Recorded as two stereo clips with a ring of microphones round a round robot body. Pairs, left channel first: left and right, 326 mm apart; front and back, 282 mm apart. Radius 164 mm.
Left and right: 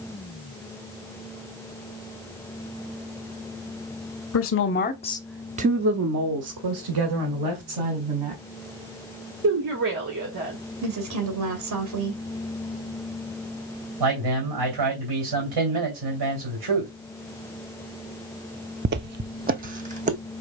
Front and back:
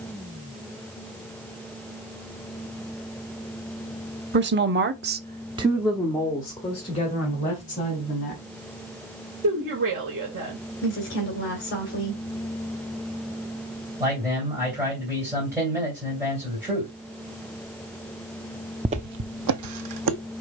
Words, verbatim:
Personal marks, two little moles close together on the left side of the neck. Euralia, then. Missus Kendall laughed softly. Like them, I tried to be some ten minutes in advance of the truth.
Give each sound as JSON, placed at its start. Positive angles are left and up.
{"t": 4.3, "sound": "a woman speaking", "azimuth_deg": 135, "distance_m": 1.5}
{"t": 9.4, "sound": "a woman speaking", "azimuth_deg": -135, "distance_m": 2.0}
{"t": 10.8, "sound": "a woman speaking", "azimuth_deg": -55, "distance_m": 2.5}
{"t": 14.0, "sound": "a man speaking", "azimuth_deg": -95, "distance_m": 3.5}
{"t": 18.9, "sound": "footsteps", "azimuth_deg": -115, "distance_m": 0.6}